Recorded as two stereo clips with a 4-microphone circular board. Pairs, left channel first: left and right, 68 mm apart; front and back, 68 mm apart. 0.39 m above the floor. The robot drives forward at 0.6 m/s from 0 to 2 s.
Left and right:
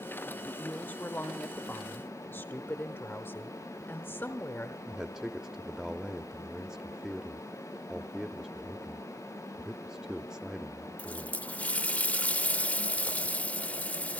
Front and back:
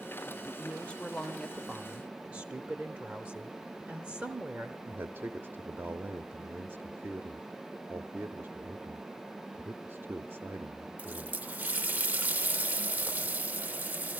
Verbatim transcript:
The eels were lying at the bottom, stupid and drowsy, and somewhere he had tickets to the ballet at the Mariinsky Theater. All theaters were open, but it was too exciting to play.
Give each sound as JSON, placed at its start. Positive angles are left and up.
{"t": 0.5, "sound": "a woman speaking", "azimuth_deg": 40, "distance_m": 1.1}
{"t": 4.8, "sound": "a man speaking", "azimuth_deg": -160, "distance_m": 0.9}
{"t": 11.0, "sound": "a running tap", "azimuth_deg": 140, "distance_m": 0.7}